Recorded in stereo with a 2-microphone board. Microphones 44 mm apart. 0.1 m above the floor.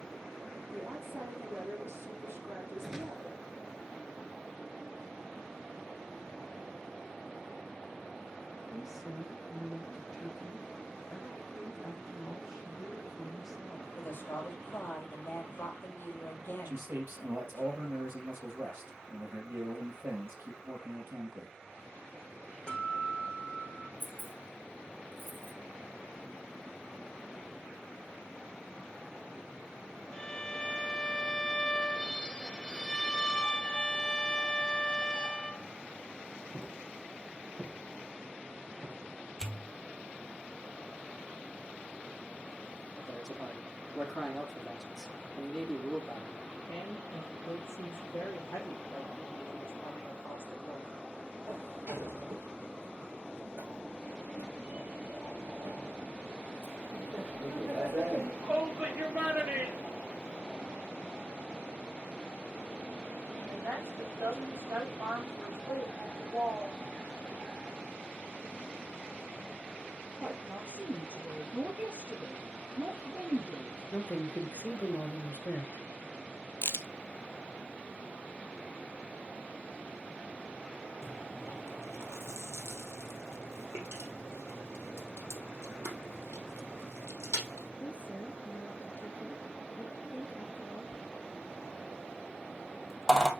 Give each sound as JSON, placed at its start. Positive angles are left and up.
{"t": 0.7, "sound": "a woman speaking", "side_deg": -60, "distance_m": 3.5}
{"t": 2.8, "sound": "a whoosh", "side_deg": -10, "distance_m": 1.1}
{"t": 8.7, "sound": "a woman speaking", "side_deg": -5, "distance_m": 4.5}
{"t": 13.9, "sound": "a woman speaking", "side_deg": 50, "distance_m": 3.5}
{"t": 16.6, "sound": "a man speaking", "side_deg": -55, "distance_m": 3.0}
{"t": 22.7, "sound": "a guitar", "side_deg": 20, "distance_m": 4.0}
{"t": 24.0, "sound": "keys jangling", "side_deg": -50, "distance_m": 1.5}
{"t": 30.1, "sound": "a violin", "side_deg": 20, "distance_m": 0.6}
{"t": 36.5, "sound": "footsteps", "side_deg": -5, "distance_m": 3.5}
{"t": 39.4, "sound": "a pop", "side_deg": -15, "distance_m": 0.9}
{"t": 43.0, "sound": "a man speaking", "side_deg": 5, "distance_m": 4.5}
{"t": 46.7, "sound": "a woman speaking", "side_deg": 55, "distance_m": 2.5}
{"t": 51.5, "sound": "a sliding door", "side_deg": -50, "distance_m": 2.5}
{"t": 58.4, "sound": "a shout", "side_deg": -40, "distance_m": 2.5}
{"t": 63.4, "sound": "a woman speaking", "side_deg": -60, "distance_m": 4.5}
{"t": 70.2, "sound": "a woman speaking", "side_deg": -25, "distance_m": 2.5}
{"t": 73.9, "sound": "a woman speaking", "side_deg": 40, "distance_m": 1.6}
{"t": 76.6, "sound": "a crack", "side_deg": 65, "distance_m": 1.0}
{"t": 81.0, "sound": "chewing", "side_deg": -65, "distance_m": 3.0}
{"t": 87.8, "sound": "a woman speaking", "side_deg": 35, "distance_m": 1.4}
{"t": 90.9, "sound": "a squeak", "side_deg": -5, "distance_m": 1.6}